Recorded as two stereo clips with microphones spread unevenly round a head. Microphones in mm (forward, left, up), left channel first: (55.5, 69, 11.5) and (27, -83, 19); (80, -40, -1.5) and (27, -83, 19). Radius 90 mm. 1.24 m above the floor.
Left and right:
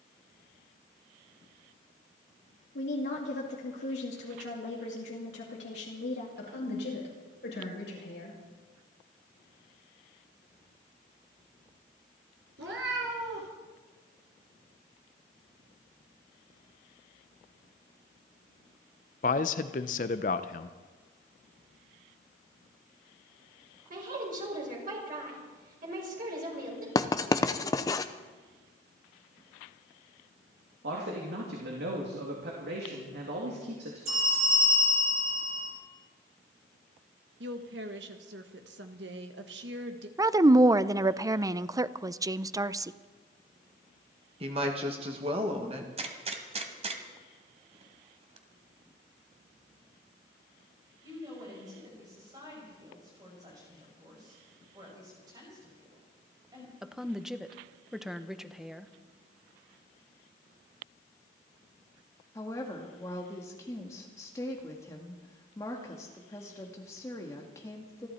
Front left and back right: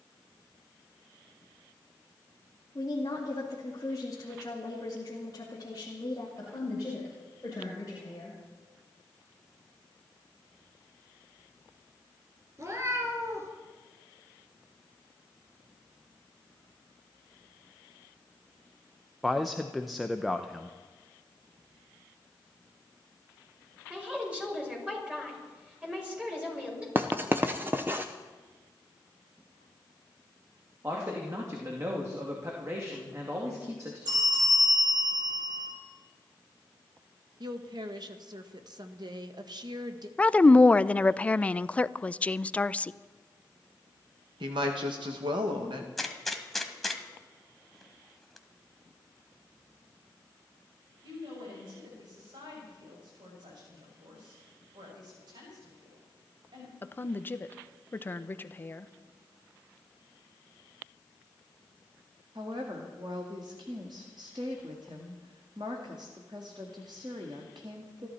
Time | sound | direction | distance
2.8 | a woman speaking | 100° left | 2.5 m
6.4 | a woman speaking | 110° left | 7 m
12.6 | a cat meowing | 110° right | 3.5 m
19.2 | a man speaking | 125° left | 0.6 m
23.9 | a woman speaking | 70° right | 6 m
26.9 | writing | 140° left | 0.6 m
30.8 | a man speaking | 90° right | 2.5 m
34.0 | a bell | 155° right | 8.5 m
37.4 | a woman speaking | 125° right | 1.5 m
40.2 | a woman speaking | 30° right | 0.6 m
44.4 | a woman speaking | 160° right | 1.7 m
46.0 | a gunshot | 60° right | 1.8 m
51.0 | a woman speaking | 170° right | 6.5 m
56.8 | a woman speaking | 10° right | 1.2 m
62.4 | a woman speaking | 155° left | 1.8 m